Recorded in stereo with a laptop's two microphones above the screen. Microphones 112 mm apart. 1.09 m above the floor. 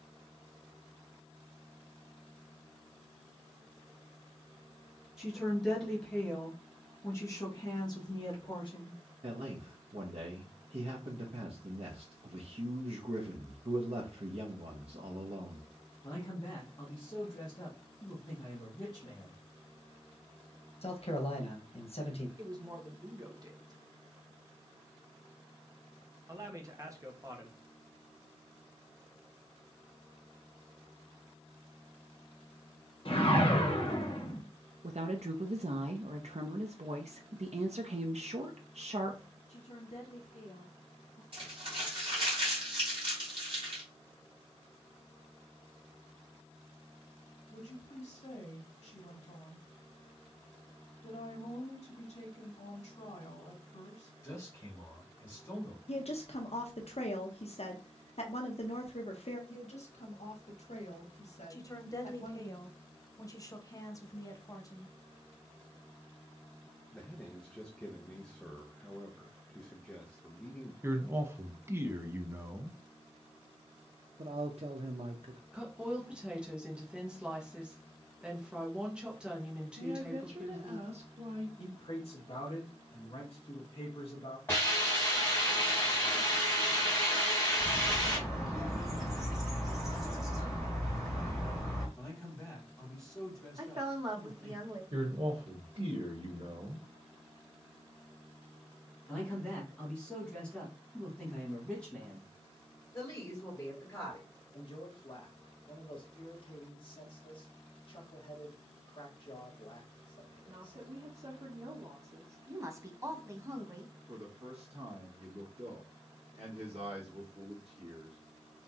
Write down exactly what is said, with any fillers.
She turned deadly pale when she shook hands with me at parting. At length, one day, he happened to pass the nest of a huge griffin who had left her young ones all alone. When I come back, I'll be so dressed up, you will think I am a rich man. South Carolina in seventeen... It was more of a bingo date. Allow me to ask your pardon. Without a droop of his eye or a tremor in his voice, the answer came short, sharp. She turned deadly pale. Would you please say, she went on, that I am only to be taken on trial at first? Just came on and stole them. He had just come off the trail, he said, at one of the North River Fair. He had just come off the trail, he said. She turned deadly pale when she shook hands with me at parting. The heading's just given me, sir, however, to suggest the leading... You're an awful dear, you know. But I'll tell him I could... Cut boiled potatoes into thin slices, then fry one chopped onion in two yeah, tablespoons of oil. Why he prates about it and writes through the papers about... When I come back, I'll be so dressed I up. I fell in love with the young lady. You're an awful dear, you know. When I come back, I'll be so dressed up, you will think I am a rich man. The Lees will be at the cottage. And George laughed, one of those irritating, senseless, chuckle-headed, crack-jawed laughs. Nauset, we had suffered no losses. You must be awfully hungry. For the first time, he looked up, and his eyes were full of tears.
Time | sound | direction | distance
5.2 | a woman speaking | 5° right (ahead or behind) | 2.0 m
9.2 | a man speaking | 60° right (ahead or behind) | 0.9 m
16.0 | a man speaking | 35° left (ahead or behind) | 1.4 m
20.8 | a man speaking | 60° left (ahead or behind) | 1.3 m
22.4 | a woman speaking | 35° right (ahead or behind) | 1.1 m
26.3 | a man speaking | 30° right (ahead or behind) | 0.9 m
33.0 | a whoosh | 55° left (ahead or behind) | 1.1 m
34.8 | a woman speaking | 80° right | 0.6 m
39.5 | a woman speaking | 90° left | 1.7 m
41.3 | crumpling | 55° right (ahead or behind) | 2.5 m
47.5 | a woman speaking | 80° left | 2 m
54.2 | a man speaking | 20° left (ahead or behind) | 3 m
55.9 | a woman speaking | 70° left (ahead or behind) | 0.8 m
59.5 | a woman speaking | 80° left | 1.6 m
61.5 | a woman speaking | 30° left (ahead or behind) | 0.9 m
66.9 | a man speaking | 10° left (ahead or behind) | 0.7 m
70.8 | a man speaking | 25° right (ahead or behind) | 1.0 m
74.2 | a man speaking | 65° right (ahead or behind) | 0.7 m
75.5 | a woman speaking | 10° right (ahead or behind) | 0.9 m
79.8 | a woman speaking | 70° right (ahead or behind) | 1.6 m
81.6 | a man speaking | 55° left (ahead or behind) | 1.6 m
84.5 | a hiss | 20° left (ahead or behind) | 3 m
87.6 | a bird | 5° right (ahead or behind) | 2.5 m
92.0 | a man speaking | 5° left (ahead or behind) | 2.5 m
93.6 | a woman speaking | 60° right (ahead or behind) | 2.5 m
94.9 | a man speaking | 55° right (ahead or behind) | 1.2 m
99.1 | a man speaking | 10° left (ahead or behind) | 2.0 m
102.9 | a woman speaking | 15° left (ahead or behind) | 2.5 m
104.5 | a man speaking | 50° left (ahead or behind) | 1.6 m
110.5 | a woman speaking | 70° right (ahead or behind) | 1.7 m
112.5 | a woman speaking | 30° right (ahead or behind) | 1.1 m
114.1 | a man speaking | 70° right (ahead or behind) | 2.5 m